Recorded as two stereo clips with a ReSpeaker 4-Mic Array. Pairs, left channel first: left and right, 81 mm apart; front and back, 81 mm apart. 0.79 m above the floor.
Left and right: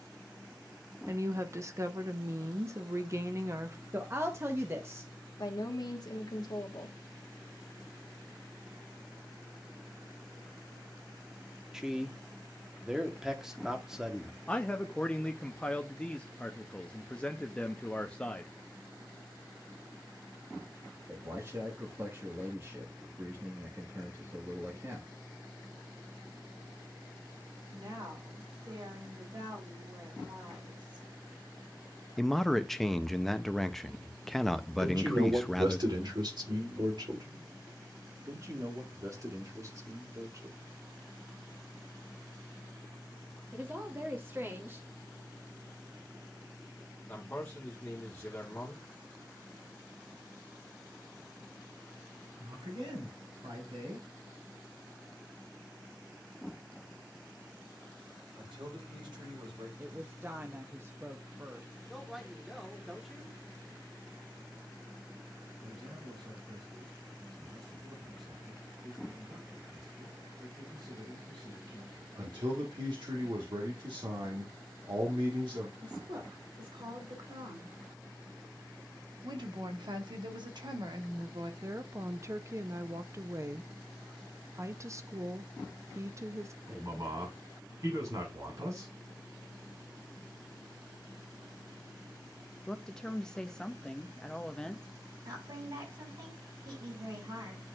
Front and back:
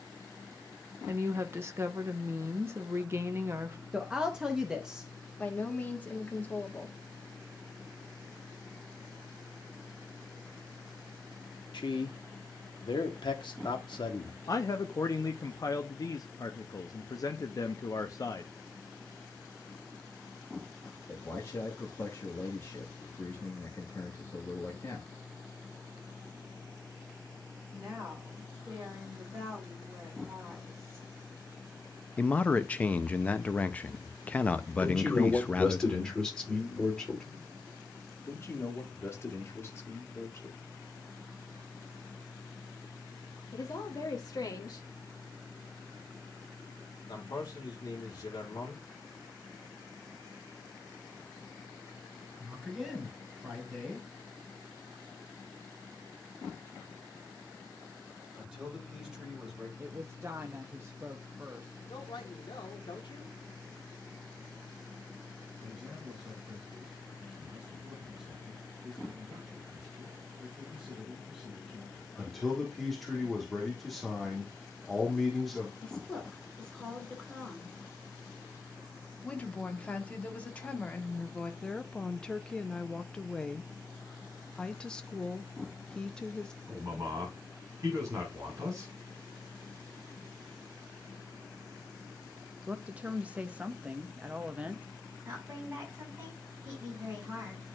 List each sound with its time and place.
1.1 s a woman speaking: 130° right, 0.8 m
3.9 s a woman speaking: 105° right, 0.9 m
5.4 s a woman speaking: 65° left, 1.3 m
11.7 s a man speaking: 5° right, 1.2 m
14.5 s a man speaking: 20° left, 0.6 m
21.1 s a man speaking: 45° right, 1.4 m
27.7 s a woman speaking: 120° right, 6.5 m
32.2 s a man speaking: 10° left, 0.5 m
34.8 s a man speaking: 80° right, 3 m
38.2 s a man speaking: 50° right, 2.0 m
43.5 s a woman speaking: 30° right, 1.7 m
47.1 s a man speaking: 20° left, 1.5 m
52.4 s a man speaking: 95° right, 5 m
58.3 s a man speaking: 105° right, 5.5 m
59.8 s a woman speaking: 135° right, 0.6 m
61.9 s a man speaking: straight ahead, 1.9 m
65.6 s a man speaking: 100° right, 4.5 m
72.2 s a man speaking: 90° right, 1.5 m
75.8 s a woman speaking: 80° right, 3.5 m
79.2 s a woman speaking: 70° right, 1.3 m
81.6 s a woman speaking: 75° right, 0.6 m
86.7 s a man speaking: 130° right, 6.5 m
92.7 s a woman speaking: 155° left, 0.6 m
95.2 s a woman speaking: 120° right, 6 m